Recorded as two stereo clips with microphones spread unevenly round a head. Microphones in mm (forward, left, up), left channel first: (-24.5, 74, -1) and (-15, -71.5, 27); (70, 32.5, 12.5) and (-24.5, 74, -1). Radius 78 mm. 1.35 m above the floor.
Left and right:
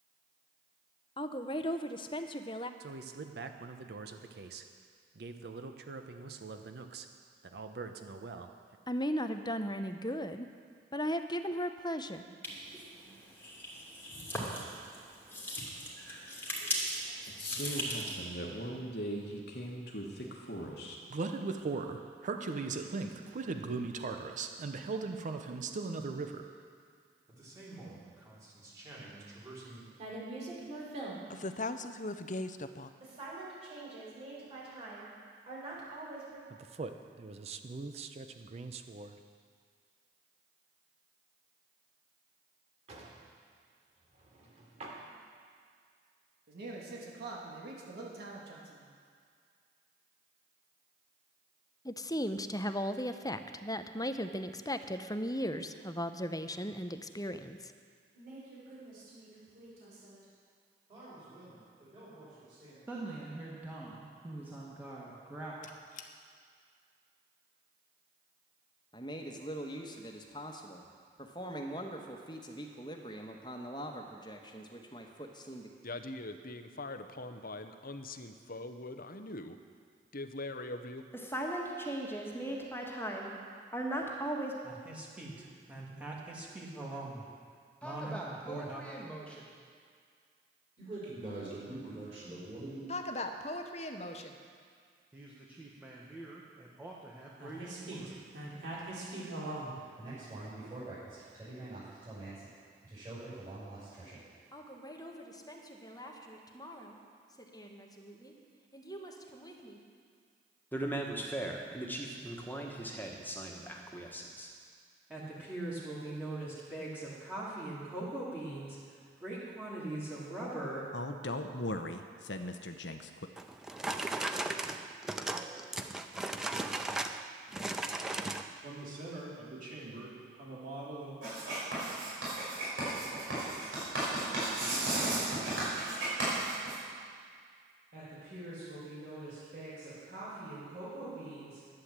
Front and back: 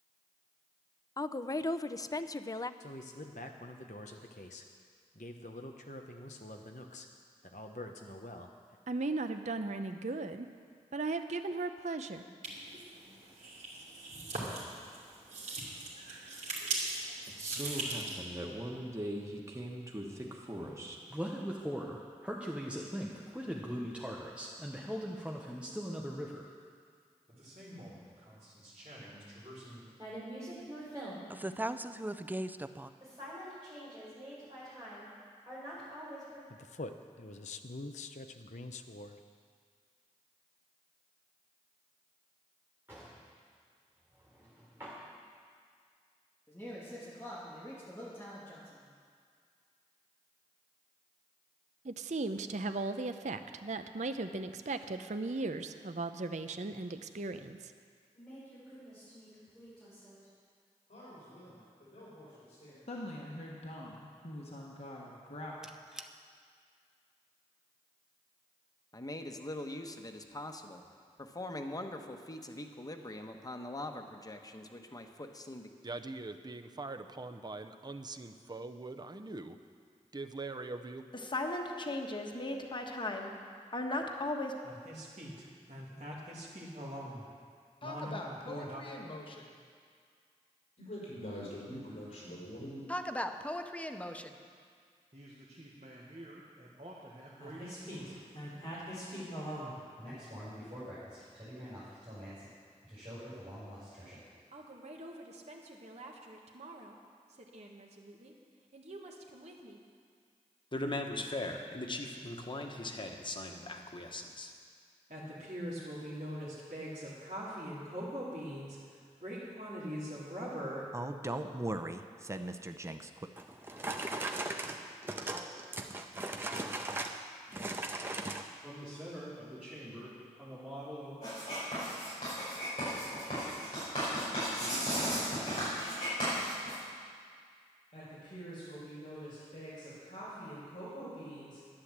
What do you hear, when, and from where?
1.2 s a woman speaking: 30° left, 0.6 m
2.8 s a man speaking: 60° right, 0.9 m
8.9 s a woman speaking: 155° left, 0.7 m
12.4 s crushing: 175° left, 2.5 m
17.3 s a man speaking: 95° left, 1.3 m
21.1 s a man speaking: 125° right, 1.0 m
27.3 s a man speaking: 155° right, 4 m
30.0 s a woman speaking: 130° right, 3.5 m
31.3 s a woman speaking: 90° left, 0.6 m
33.0 s a woman speaking: 135° right, 5.5 m
36.5 s a man speaking: 35° right, 0.7 m
42.9 s a drawer: 125° right, 2 m
46.5 s a man speaking: 100° right, 2.5 m
51.9 s a woman speaking: 160° left, 0.6 m
58.1 s a woman speaking: 110° right, 5.5 m
60.9 s a man speaking: 35° right, 5 m
62.9 s a woman speaking: 5° right, 1.5 m
65.6 s a squeak: 65° left, 0.7 m
68.9 s a man speaking: 25° left, 1.1 m
75.8 s a man speaking: 110° left, 0.8 m
81.1 s a woman speaking: 15° left, 1.3 m
84.6 s a man speaking: 170° right, 2.5 m
87.8 s a woman speaking: 10° left, 1.8 m
90.8 s a man speaking: 35° right, 5.5 m
92.9 s a woman speaking: 55° left, 1.0 m
95.1 s a man speaking: 170° right, 1.4 m
97.4 s a man speaking: 80° right, 4.5 m
100.0 s a man speaking: 150° right, 6.5 m
104.5 s a woman speaking: 155° left, 1.6 m
110.7 s a man speaking: 15° left, 1.4 m
115.1 s a woman speaking: 165° right, 3 m
120.9 s a man speaking: 90° left, 0.7 m
123.4 s a drawer: 145° right, 0.5 m
128.6 s a man speaking: 120° right, 3.5 m
131.2 s writing: 80° right, 6 m
137.9 s a woman speaking: 55° right, 4.5 m